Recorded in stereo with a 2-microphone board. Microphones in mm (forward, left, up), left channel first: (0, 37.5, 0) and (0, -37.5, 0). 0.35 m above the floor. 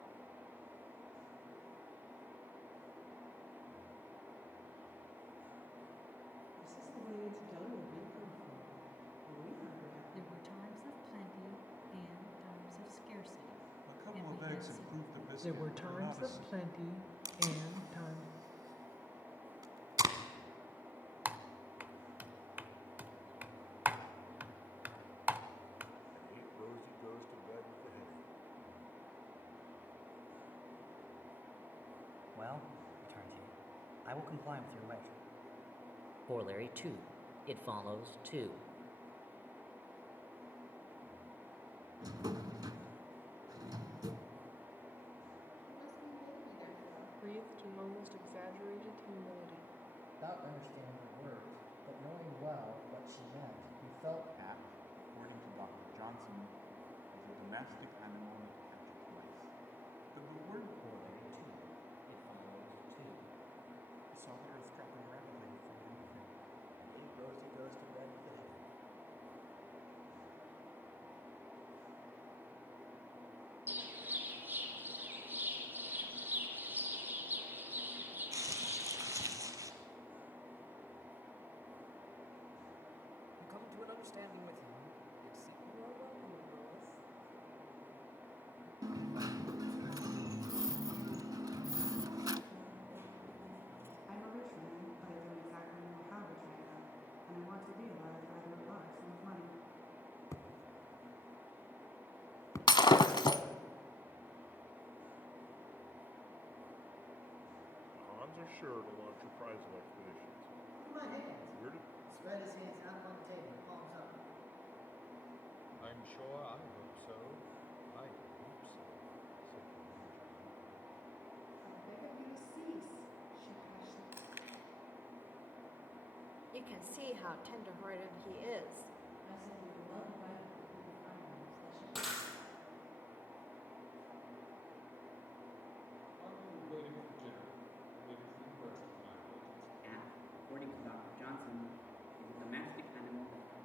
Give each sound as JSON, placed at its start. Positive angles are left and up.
{"t": 6.6, "sound": "a woman speaking", "side_deg": -5, "distance_m": 10.0}
{"t": 10.1, "sound": "a woman speaking", "side_deg": 0, "distance_m": 2.0}
{"t": 13.9, "sound": "a man speaking", "side_deg": -55, "distance_m": 2.5}
{"t": 15.4, "sound": "a woman speaking", "side_deg": -10, "distance_m": 1.0}
{"t": 17.2, "sound": "tape being pulled", "side_deg": -55, "distance_m": 1.3}
{"t": 21.2, "sound": "typing on a keyboard", "side_deg": -25, "distance_m": 0.8}
{"t": 26.1, "sound": "a man speaking", "side_deg": 30, "distance_m": 1.0}
{"t": 32.4, "sound": "a man speaking", "side_deg": -30, "distance_m": 1.7}
{"t": 36.3, "sound": "a man speaking", "side_deg": -25, "distance_m": 0.8}
{"t": 42.0, "sound": "a drawer", "side_deg": -65, "distance_m": 0.9}
{"t": 45.7, "sound": "a woman speaking", "side_deg": 60, "distance_m": 4.5}
{"t": 47.2, "sound": "a woman speaking", "side_deg": -25, "distance_m": 1.0}
{"t": 50.2, "sound": "a man speaking", "side_deg": -50, "distance_m": 1.7}
{"t": 54.4, "sound": "a man speaking", "side_deg": -55, "distance_m": 2.0}
{"t": 60.8, "sound": "a man speaking", "side_deg": 35, "distance_m": 2.0}
{"t": 64.1, "sound": "a man speaking", "side_deg": -35, "distance_m": 1.8}
{"t": 66.8, "sound": "a man speaking", "side_deg": -45, "distance_m": 2.0}
{"t": 73.7, "sound": "a bird", "side_deg": -25, "distance_m": 2.5}
{"t": 78.3, "sound": "crumpling", "side_deg": -45, "distance_m": 1.8}
{"t": 83.4, "sound": "a man speaking", "side_deg": -45, "distance_m": 1.2}
{"t": 85.7, "sound": "a woman speaking", "side_deg": -35, "distance_m": 2.0}
{"t": 88.8, "sound": "a dropped coin", "side_deg": -60, "distance_m": 0.6}
{"t": 92.5, "sound": "a dropped coin", "side_deg": -30, "distance_m": 3.0}
{"t": 94.1, "sound": "a woman speaking", "side_deg": 0, "distance_m": 3.0}
{"t": 100.3, "sound": "hammering", "side_deg": 45, "distance_m": 1.2}
{"t": 102.7, "sound": "breaking glass", "side_deg": 80, "distance_m": 0.9}
{"t": 107.9, "sound": "a man speaking", "side_deg": -20, "distance_m": 0.9}
{"t": 110.8, "sound": "a man speaking", "side_deg": -30, "distance_m": 6.0}
{"t": 115.8, "sound": "a man speaking", "side_deg": 20, "distance_m": 1.3}
{"t": 121.6, "sound": "a woman speaking", "side_deg": 60, "distance_m": 6.5}
{"t": 124.1, "sound": "chewing", "side_deg": -30, "distance_m": 1.6}
{"t": 126.5, "sound": "a woman speaking", "side_deg": -25, "distance_m": 1.1}
{"t": 129.2, "sound": "a woman speaking", "side_deg": -10, "distance_m": 7.5}
{"t": 131.9, "sound": "breaking glass", "side_deg": -5, "distance_m": 6.5}
{"t": 136.2, "sound": "a man speaking", "side_deg": 10, "distance_m": 8.5}
{"t": 139.8, "sound": "a man speaking", "side_deg": 30, "distance_m": 5.5}